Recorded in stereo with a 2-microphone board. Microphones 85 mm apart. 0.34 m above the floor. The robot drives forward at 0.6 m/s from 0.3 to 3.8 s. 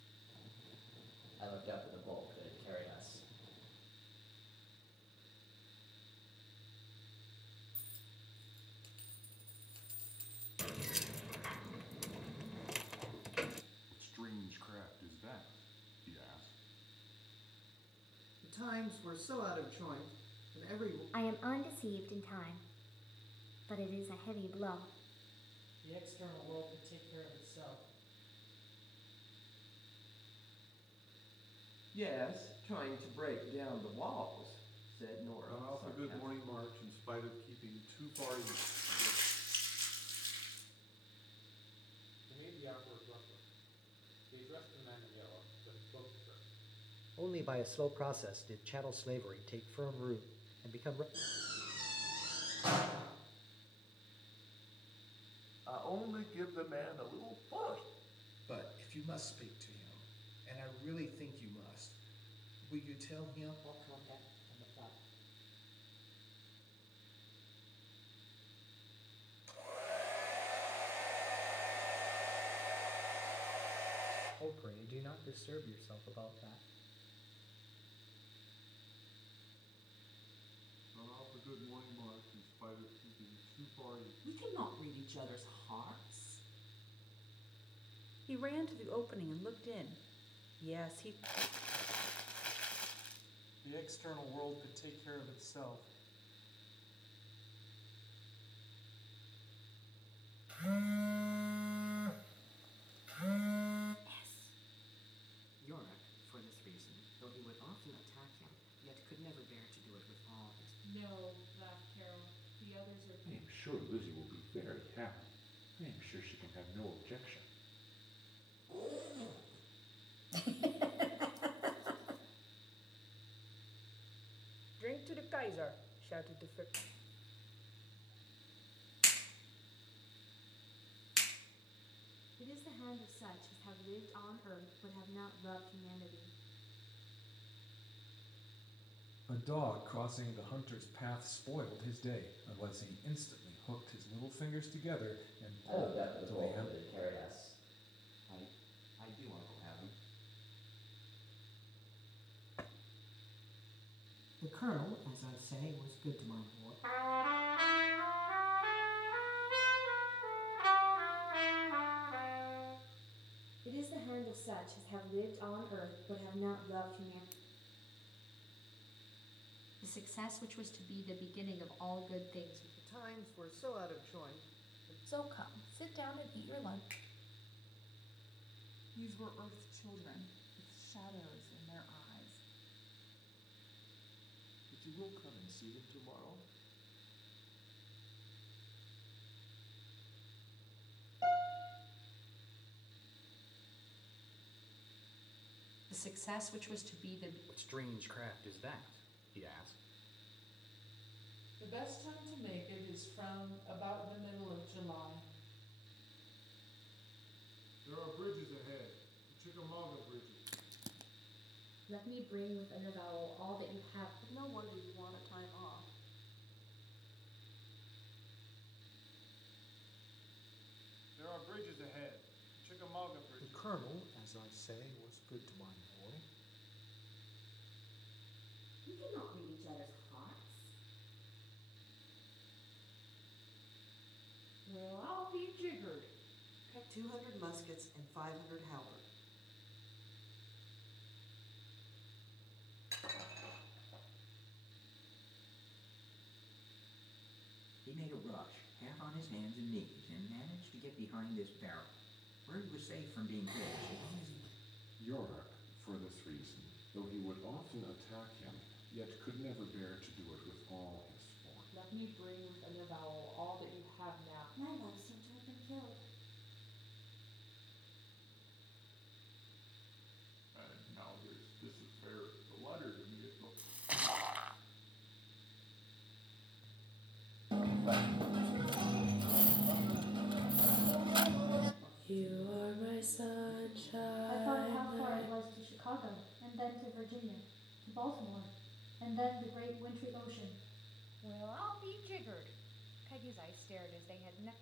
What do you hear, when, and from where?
1.4 s a man speaking: 80° right, 8 m; by 3.3 s 85° right, 7.5 m
7.8 s a dropped coin: 80° right, 3 m
10.6 s keys jangling: 5° right (ahead or behind), 0.6 m
13.9 s a man speaking: 20° right (ahead or behind), 1.8 m
18.4 s a man speaking: 60° right (ahead or behind), 3.5 m
21.1 s a woman speaking: 20° left (ahead or behind), 1.3 m
25.8 s a man speaking: 80° right, 9 m
31.9 s a woman speaking: 20° left (ahead or behind), 2.5 m
35.5 s a man speaking: 20° right (ahead or behind), 4.5 m
38.1 s crumpling: 65° right (ahead or behind), 5.5 m
42.3 s a man speaking: 65° right (ahead or behind), 8.5 m
47.2 s a man speaking: 15° right (ahead or behind), 0.9 m
51.1 s a door slam: 85° right, 8 m
55.7 s a man speaking: 15° right (ahead or behind), 2.5 m
58.5 s a man speaking: centre (ahead or behind), 5 m
63.6 s a man speaking: 65° right (ahead or behind), 7.5 m
69.5 s a hair dryer: 25° right (ahead or behind), 4 m
74.4 s a man speaking: 20° left (ahead or behind), 1.1 m
80.9 s a man speaking: 30° right (ahead or behind), 3 m
84.2 s a woman speaking: 65° right (ahead or behind), 2.5 m
88.3 s a woman speaking: centre (ahead or behind), 1.3 m
91.2 s crumpling: 15° left (ahead or behind), 1.1 m
93.6 s a man speaking: 40° left (ahead or behind), 2.5 m
100.5 s a phone buzzing: 15° right (ahead or behind), 1.5 m
104.0 s whispering: 25° right (ahead or behind), 1.0 m
105.6 s a man speaking: 5° left (ahead or behind), 2.5 m
110.8 s a woman speaking: 65° right (ahead or behind), 3.5 m
113.2 s a man speaking: 20° right (ahead or behind), 5.5 m
118.7 s a zipper: 70° right (ahead or behind), 2.5 m
120.3 s a giggle: 45° right (ahead or behind), 1.7 m
124.8 s a woman speaking: 5° left (ahead or behind), 1.2 m
126.7 s a clap: 5° left (ahead or behind), 3 m
132.4 s a woman speaking: 10° left (ahead or behind), 3 m
139.3 s a man speaking: 35° left (ahead or behind), 1.7 m
145.7 s a man speaking: 75° right (ahead or behind), 9.5 m
148.3 s a man speaking: 35° right (ahead or behind), 3 m
152.6 s a drawer: 30° left (ahead or behind), 0.7 m
154.4 s a man speaking: 30° right (ahead or behind), 3 m
156.8 s a trumpet: 70° right (ahead or behind), 3.5 m
163.7 s a woman speaking: 75° right (ahead or behind), 5.5 m
167.3 s scissors: 10° right (ahead or behind), 0.7 m
169.8 s a woman speaking: 15° left (ahead or behind), 3 m
172.8 s a man speaking: 10° left (ahead or behind), 1.0 m
175.1 s a woman speaking: 55° left (ahead or behind), 1.7 m
176.9 s a finger snap: 20° right (ahead or behind), 3 m
178.9 s a woman speaking: 35° left (ahead or behind), 2 m
184.7 s a man speaking: 60° left (ahead or behind), 2.5 m
191.2 s a piano: 45° right (ahead or behind), 4 m
195.9 s a woman speaking: 5° right (ahead or behind), 2.5 m
197.5 s a man speaking: 15° right (ahead or behind), 1.2 m
201.6 s a woman speaking: 80° right, 8.5 m
207.9 s a man speaking: 40° right (ahead or behind), 4 m
210.5 s a crack: 45° right (ahead or behind), 0.7 m
211.9 s a woman speaking: 50° right (ahead or behind), 6 m
214.2 s a woman speaking: 60° left (ahead or behind), 2.5 m
221.2 s a man speaking: 15° right (ahead or behind), 2 m
223.4 s a man speaking: 35° left (ahead or behind), 1.7 m
228.9 s a woman speaking: 50° right (ahead or behind), 5 m
234.7 s a woman speaking: 20° right (ahead or behind), 4.5 m
236.9 s a woman speaking: 35° right (ahead or behind), 3 m
242.9 s dishes clattering: 35° right (ahead or behind), 3.5 m
247.9 s a man speaking: 5° left (ahead or behind), 3 m
253.5 s whispering: 60° right (ahead or behind), 3 m
255.0 s a man speaking: 5° right (ahead or behind), 4.5 m
261.7 s a woman speaking: 55° right (ahead or behind), 9 m
264.6 s a woman speaking: 70° right (ahead or behind), 10 m
270.5 s a man speaking: 55° right (ahead or behind), 1.9 m
273.6 s a splash: 15° right (ahead or behind), 0.7 m
277.5 s a dropped coin: 65° right (ahead or behind), 0.6 m
281.8 s singing: 80° right, 2.5 m
284.3 s a woman speaking: 60° right (ahead or behind), 2.5 m
291.2 s a woman speaking: 20° right (ahead or behind), 1.7 m